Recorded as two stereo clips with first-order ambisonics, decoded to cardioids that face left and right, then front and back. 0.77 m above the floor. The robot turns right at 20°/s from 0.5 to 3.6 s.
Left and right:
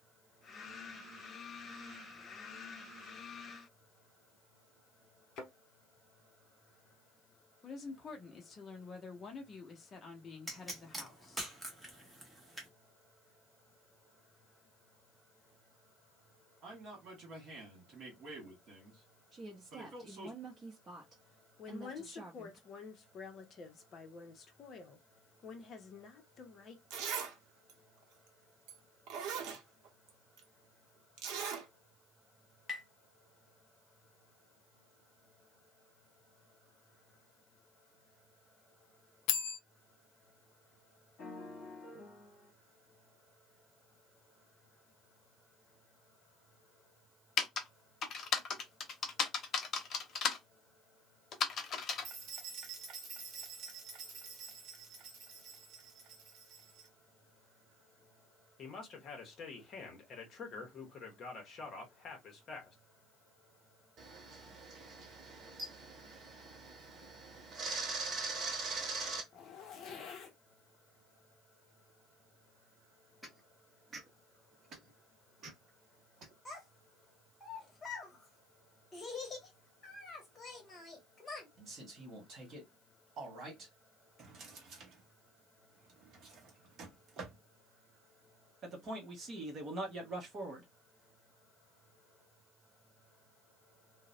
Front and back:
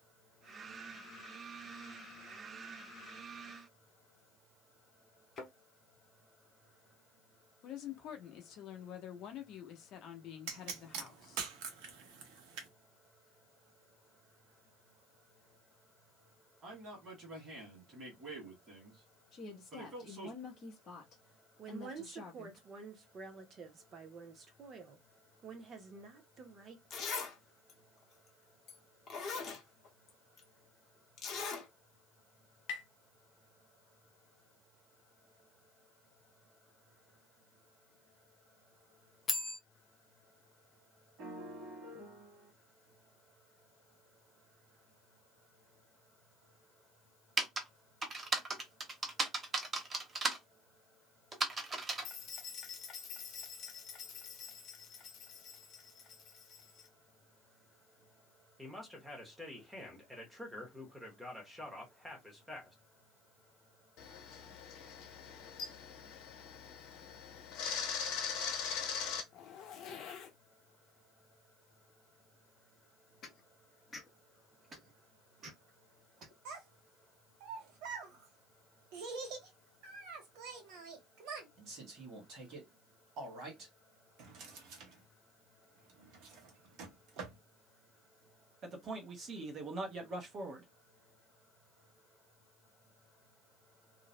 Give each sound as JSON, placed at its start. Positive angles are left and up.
{"t": 5.4, "sound": "a thud", "azimuth_deg": 65, "distance_m": 1.1}
{"t": 7.6, "sound": "a woman speaking", "azimuth_deg": 25, "distance_m": 0.6}
{"t": 10.5, "sound": "a pop", "azimuth_deg": -170, "distance_m": 0.7}
{"t": 16.6, "sound": "a man speaking", "azimuth_deg": -125, "distance_m": 1.5}
{"t": 19.3, "sound": "a woman speaking", "azimuth_deg": -40, "distance_m": 0.7}
{"t": 21.6, "sound": "a woman speaking", "azimuth_deg": 135, "distance_m": 0.6}
{"t": 26.9, "sound": "a zipper", "azimuth_deg": -55, "distance_m": 0.7}
{"t": 32.7, "sound": "tapping", "azimuth_deg": 10, "distance_m": 0.7}
{"t": 39.3, "sound": "a bell", "azimuth_deg": 75, "distance_m": 0.6}
{"t": 41.2, "sound": "a piano", "azimuth_deg": 140, "distance_m": 1.1}
{"t": 47.4, "sound": "typing on a keyboard", "azimuth_deg": 125, "distance_m": 0.6}
{"t": 52.0, "sound": "keys jangling", "azimuth_deg": -45, "distance_m": 0.9}
{"t": 58.6, "sound": "a man speaking", "azimuth_deg": 100, "distance_m": 0.8}
{"t": 64.0, "sound": "a camera shutter", "azimuth_deg": -35, "distance_m": 0.9}
{"t": 69.3, "sound": "a zipper", "azimuth_deg": 40, "distance_m": 0.7}
{"t": 73.2, "sound": "footsteps", "azimuth_deg": -5, "distance_m": 0.8}
{"t": 76.5, "sound": "a child speaking", "azimuth_deg": 160, "distance_m": 1.2}
{"t": 81.6, "sound": "a man speaking", "azimuth_deg": -140, "distance_m": 1.7}
{"t": 84.2, "sound": "a drawer", "azimuth_deg": -145, "distance_m": 0.8}
{"t": 88.6, "sound": "a man speaking", "azimuth_deg": -135, "distance_m": 0.8}